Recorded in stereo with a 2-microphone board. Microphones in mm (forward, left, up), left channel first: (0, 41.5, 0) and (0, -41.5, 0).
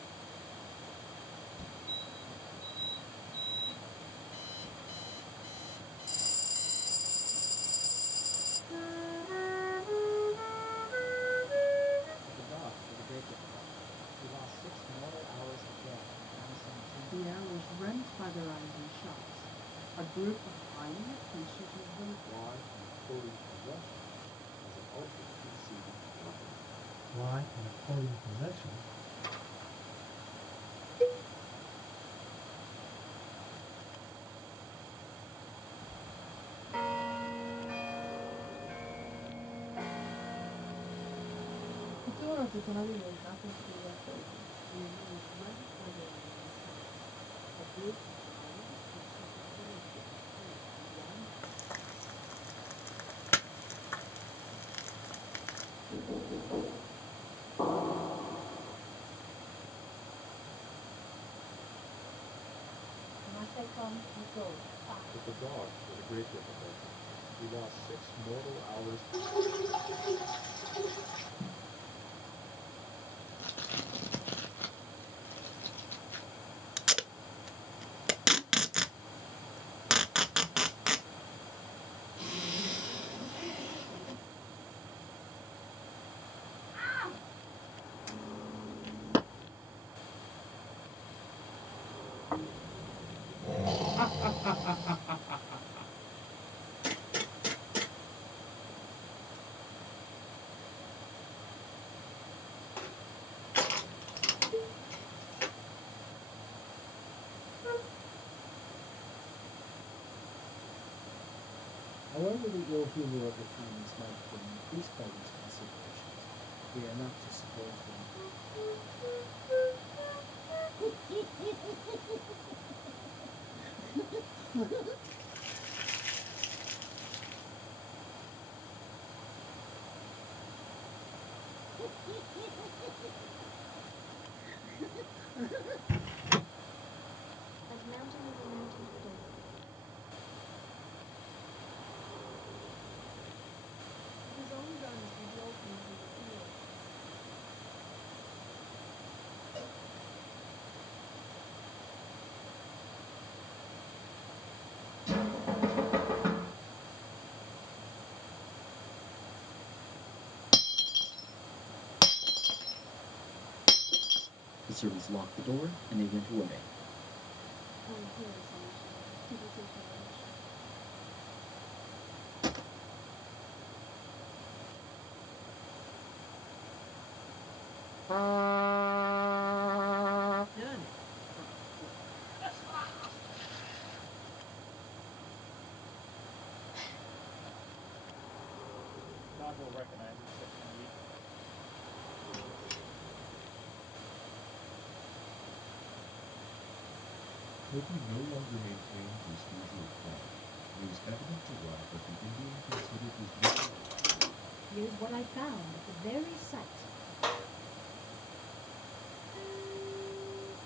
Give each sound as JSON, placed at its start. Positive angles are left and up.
{"t": 1.6, "sound": "a fire alarm", "side_deg": 0, "distance_m": 4.0}
{"t": 4.3, "sound": "an alarm clock", "side_deg": -20, "distance_m": 2.5}
{"t": 6.1, "sound": "a bell", "side_deg": 50, "distance_m": 0.9}
{"t": 8.7, "sound": "a flute", "side_deg": -5, "distance_m": 1.3}
{"t": 12.3, "sound": "a man speaking", "side_deg": -10, "distance_m": 1.6}
{"t": 17.1, "sound": "a woman speaking", "side_deg": 10, "distance_m": 1.1}
{"t": 22.2, "sound": "a man speaking", "side_deg": 25, "distance_m": 2.5}
{"t": 27.1, "sound": "a man speaking", "side_deg": -10, "distance_m": 1.3}
{"t": 29.2, "sound": "dishes clattering", "side_deg": 50, "distance_m": 1.5}
{"t": 31.0, "sound": "a cowbell", "side_deg": -5, "distance_m": 0.5}
{"t": 35.8, "sound": "a bell", "side_deg": -15, "distance_m": 0.6}
{"t": 42.1, "sound": "a woman speaking", "side_deg": -20, "distance_m": 3.0}
{"t": 44.7, "sound": "a woman speaking", "side_deg": 35, "distance_m": 1.8}
{"t": 51.4, "sound": "frying", "side_deg": 30, "distance_m": 0.6}
{"t": 55.9, "sound": "knocking", "side_deg": 5, "distance_m": 2.5}
{"t": 57.6, "sound": "an explosion", "side_deg": 50, "distance_m": 1.2}
{"t": 63.3, "sound": "a woman speaking", "side_deg": 55, "distance_m": 1.8}
{"t": 65.1, "sound": "a man speaking", "side_deg": 30, "distance_m": 1.2}
{"t": 69.1, "sound": "dripping", "side_deg": 65, "distance_m": 1.1}
{"t": 71.4, "sound": "tape being pulled", "side_deg": 25, "distance_m": 0.7}
{"t": 76.8, "sound": "tape being pulled", "side_deg": -5, "distance_m": 0.5}
{"t": 82.2, "sound": "a zipper", "side_deg": -10, "distance_m": 3.5}
{"t": 86.7, "sound": "a shout", "side_deg": -5, "distance_m": 1.4}
{"t": 88.1, "sound": "an alarm", "side_deg": -25, "distance_m": 3.0}
{"t": 92.3, "sound": "snoring", "side_deg": -5, "distance_m": 2.5}
{"t": 94.0, "sound": "laughter", "side_deg": 30, "distance_m": 1.6}
{"t": 96.8, "sound": "a gunshot", "side_deg": -15, "distance_m": 2.5}
{"t": 102.8, "sound": "crushing", "side_deg": 25, "distance_m": 1.5}
{"t": 104.5, "sound": "a cowbell", "side_deg": 10, "distance_m": 1.3}
{"t": 107.6, "sound": "a flute", "side_deg": 45, "distance_m": 1.0}
{"t": 112.1, "sound": "a man speaking", "side_deg": 30, "distance_m": 1.6}
{"t": 118.2, "sound": "a flute", "side_deg": 60, "distance_m": 0.8}
{"t": 120.8, "sound": "laughter", "side_deg": 0, "distance_m": 3.0}
{"t": 125.0, "sound": "crumpling", "side_deg": 25, "distance_m": 1.2}
{"t": 131.8, "sound": "laughter", "side_deg": -15, "distance_m": 1.7}
{"t": 135.9, "sound": "a door slam", "side_deg": -30, "distance_m": 1.3}
{"t": 137.7, "sound": "a woman speaking", "side_deg": 45, "distance_m": 2.0}
{"t": 144.3, "sound": "a woman speaking", "side_deg": -10, "distance_m": 2.5}
{"t": 149.6, "sound": "a cowbell", "side_deg": -20, "distance_m": 3.0}
{"t": 155.1, "sound": "knocking", "side_deg": -35, "distance_m": 2.0}
{"t": 160.5, "sound": "breaking glass", "side_deg": 55, "distance_m": 0.6}
{"t": 164.7, "sound": "a man speaking", "side_deg": 0, "distance_m": 1.2}
{"t": 167.9, "sound": "a woman speaking", "side_deg": 5, "distance_m": 3.0}
{"t": 172.4, "sound": "a gunshot", "side_deg": -55, "distance_m": 0.6}
{"t": 178.1, "sound": "a trumpet", "side_deg": 60, "distance_m": 0.6}
{"t": 180.6, "sound": "a woman speaking", "side_deg": 0, "distance_m": 1.1}
{"t": 182.1, "sound": "a cough", "side_deg": 5, "distance_m": 3.5}
{"t": 186.7, "sound": "a gasp", "side_deg": 15, "distance_m": 3.0}
{"t": 189.4, "sound": "a man speaking", "side_deg": 10, "distance_m": 3.5}
{"t": 192.3, "sound": "a squeak", "side_deg": 15, "distance_m": 3.5}
{"t": 197.7, "sound": "a man speaking", "side_deg": 45, "distance_m": 2.5}
{"t": 202.7, "sound": "crushing", "side_deg": -20, "distance_m": 2.5}
{"t": 204.7, "sound": "a woman speaking", "side_deg": 25, "distance_m": 1.9}
{"t": 207.2, "sound": "a clap", "side_deg": 5, "distance_m": 3.5}
{"t": 209.3, "sound": "a clink", "side_deg": -30, "distance_m": 1.0}